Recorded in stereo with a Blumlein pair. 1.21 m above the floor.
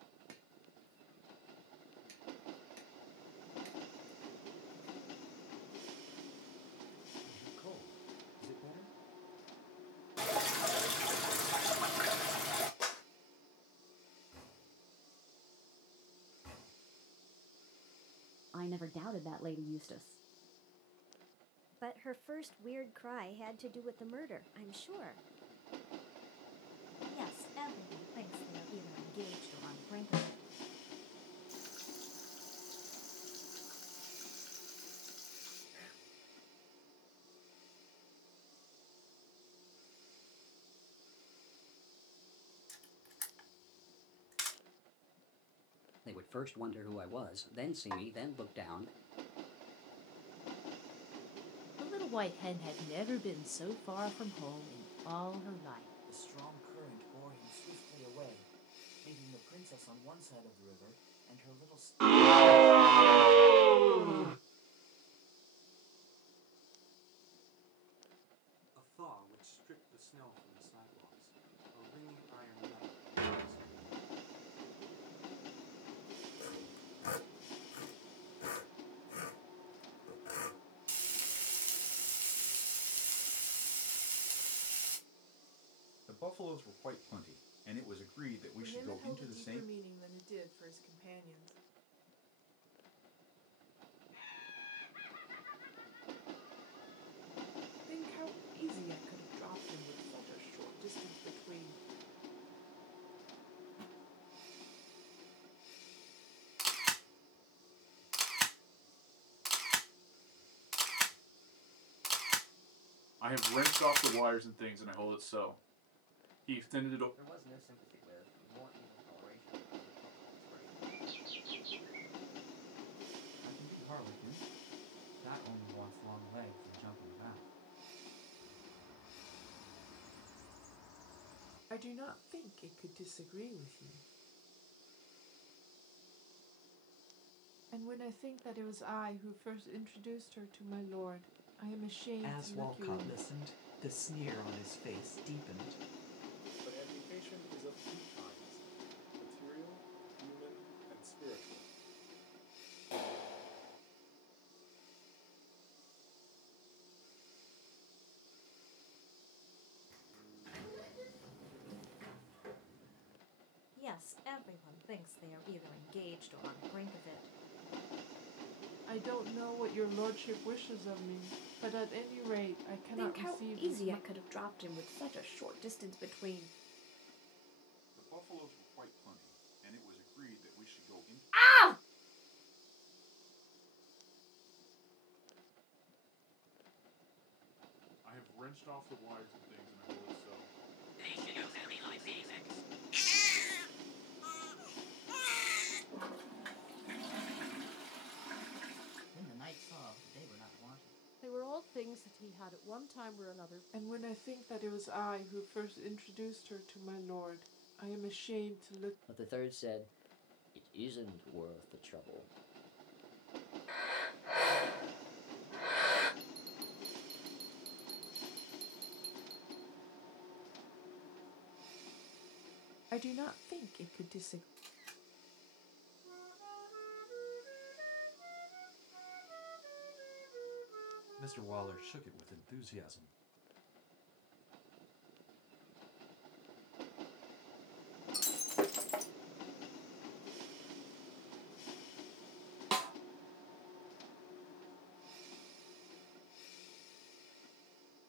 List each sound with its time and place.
0.3 s chopping: 40° right, 1.0 m
7.2 s a man speaking: 40° left, 0.9 m
10.2 s dripping: 5° left, 1.4 m
12.8 s a clap: 25° left, 1.3 m
14.3 s knocking: 5° right, 2 m
18.5 s a woman speaking: 20° right, 0.6 m
21.8 s a woman speaking: 20° right, 0.6 m
27.1 s a woman speaking: 30° left, 1.4 m
30.1 s a snare drum: 50° left, 0.6 m
31.5 s frying: 10° left, 2.5 m
35.7 s whispering: 25° left, 1.3 m
42.7 s a camera shutter: 5° left, 2 m
46.0 s a man speaking: 15° left, 1.0 m
47.9 s a snare drum: 10° right, 1.2 m
51.8 s a woman speaking: 15° left, 0.8 m
56.1 s a man speaking: 25° right, 2 m
62.0 s a scream: 35° right, 0.7 m
68.8 s a man speaking: 40° right, 2 m
73.2 s dishes clattering: 60° right, 0.8 m
76.4 s sawing: 60° left, 0.7 m
80.9 s frying: 65° right, 1.0 m
86.1 s a man speaking: 30° left, 1.3 m
88.6 s a woman speaking: 45° right, 1.2 m
94.1 s laughter: 65° left, 0.5 m
97.9 s a woman speaking: 40° right, 1.2 m
103.8 s a thud: 35° right, 2.5 m
106.6 s a camera shutter: 10° right, 0.7 m
113.2 s a man speaking: 35° right, 1.9 m
117.2 s a man speaking: 25° right, 2 m
120.9 s a bird: 45° right, 1.2 m
123.4 s a man speaking: 60° right, 1.2 m
128.4 s a bird: 30° left, 0.9 m
131.7 s a woman speaking: 15° left, 2 m
137.7 s a woman speaking: 25° right, 0.9 m
142.2 s a woman speaking: 35° left, 1.4 m
146.7 s a man speaking: 5° left, 1.7 m
152.9 s a clap: 50° left, 1.1 m
159.9 s a sliding door: 25° right, 1.0 m
163.8 s a woman speaking: 45° left, 1.0 m
168.9 s a woman speaking: 45° right, 0.8 m
173.0 s a woman speaking: straight ahead, 1.3 m
178.0 s a man speaking: 35° right, 1.9 m
181.3 s a shout: 5° left, 0.6 m
188.0 s a man speaking: 30° right, 2 m
191.0 s whispering: 35° left, 0.6 m
192.9 s a baby crying: 35° left, 0.5 m
195.9 s a toilet flushing: 15° right, 1.7 m
199.1 s a man speaking: 10° left, 2.5 m
201.2 s a woman speaking: 15° left, 0.6 m
203.7 s a woman speaking: 15° left, 1.2 m
209.1 s a man speaking: 40° left, 0.9 m
213.7 s breathing: 5° left, 2 m
216.2 s a bell: 30° right, 0.6 m
222.9 s a woman speaking: 40° left, 0.7 m
224.6 s a camera shutter: 20° right, 1.9 m
226.0 s a flute: 45° right, 1.1 m
231.2 s a man speaking: 35° left, 1.3 m
238.1 s breaking glass: 10° left, 1.0 m
242.7 s a snare drum: 20° right, 1.0 m